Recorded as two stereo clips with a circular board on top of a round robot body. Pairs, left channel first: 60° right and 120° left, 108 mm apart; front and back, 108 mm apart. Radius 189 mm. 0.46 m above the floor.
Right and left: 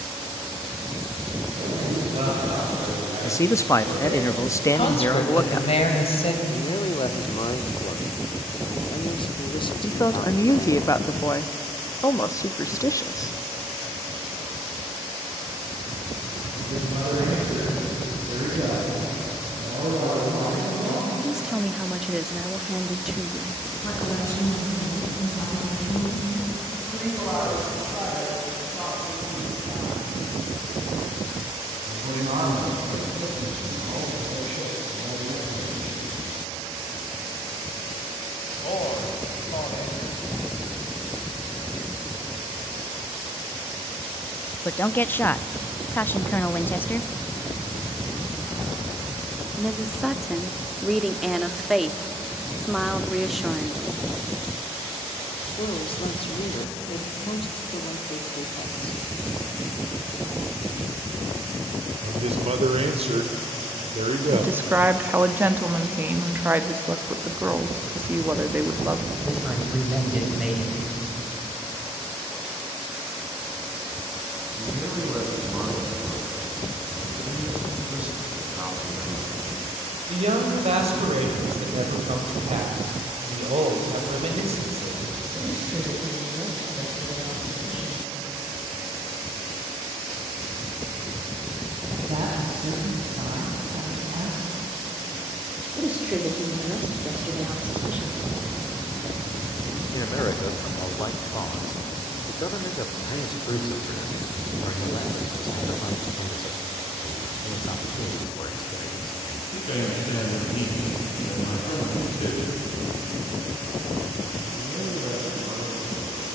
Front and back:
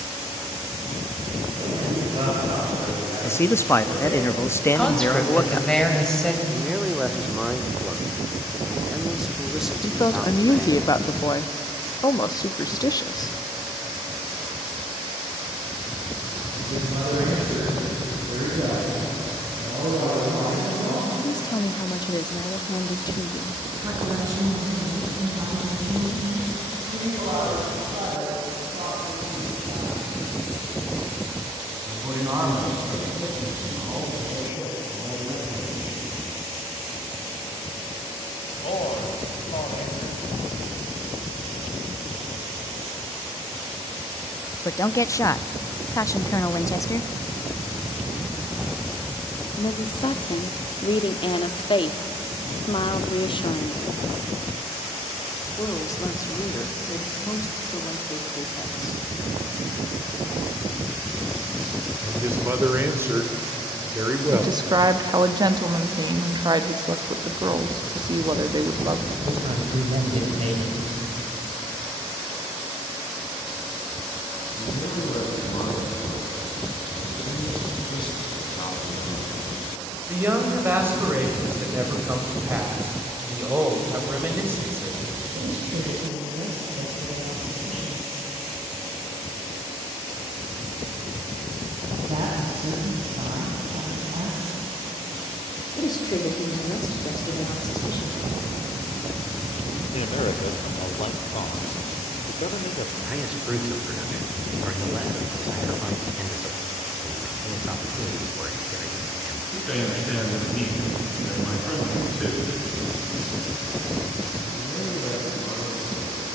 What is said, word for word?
I see the spider at intervals standing there on the Conscript of the lookout. mayor has said He nearly let his mind float, and the onions glistened. He felt uneasy about the boy, almost superstitious. His mother answered, very delicately, "Oh, darling, please tell me how much it is, and I will hand it to you." Recollection was faint and palpitation was faint. Twenty-four hours prior, Doc Wilson was shot. They put an army to start looking for all the bullshit, all the evidence. Lord, call Henry. But don't get shot, cautioned Colonel Winchester. Missus Sutton, reading Anna's face, smiled reassuringly. Squirrel's less reader with post-selective defects. And his mother answered, very well. He described how a gentleman came and tried his luck with the girls to see whether they would love him. This time we won't get naked. He nearly let his mind float, and the onions glistened about the onions. The young have aspirations that never come to pass. The old have reminiscing days. Illustrated in the rest record of our discussion. That a certain sign, Captain asked. It is triggered in the rest yesterday on suspicion. In America, from a like cause, the government of Tinus Brewster Productions are in the lab of Dynamite Henderson, waiting for chance opportunity for experience and... You can understand what it means, that my brother knew too. He nearly let his mind float.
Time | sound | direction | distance
1.6 | a man speaking | 145° left | 9.5 m
3.2 | a man speaking | 35° right | 1.0 m
4.8 | a woman speaking | 85° right | 4 m
6.5 | a man speaking | 95° right | 1.5 m
9.8 | a woman speaking | 25° right | 1.1 m
16.5 | a man speaking | 150° left | 8 m
21.2 | a woman speaking | 35° left | 0.9 m
23.8 | a woman speaking | 120° right | 6.5 m
26.7 | a woman speaking | 150° right | 5.5 m
31.9 | a man speaking | 115° left | 6 m
38.6 | a man speaking | 25° right | 4 m
44.6 | a woman speaking | 10° right | 0.8 m
49.6 | a woman speaking | 30° left | 1.2 m
55.4 | a woman speaking | 50° right | 2 m
62.0 | a man speaking | 115° left | 2.5 m
64.3 | a woman speaking | straight behind | 1.6 m
69.2 | a man speaking | 155° right | 4.5 m
74.6 | a man speaking | 45° left | 5 m
80.1 | a man speaking | 110° left | 4 m
85.3 | a woman speaking | 170° right | 4 m
91.9 | a woman speaking | 150° left | 4 m
95.8 | a woman speaking | 45° left | 2.5 m
99.9 | a man speaking | 5° right | 1.7 m
103.0 | a man speaking | 100° right | 2.5 m
109.5 | a man speaking | 90° right | 9 m
114.5 | a man speaking | 70° left | 6 m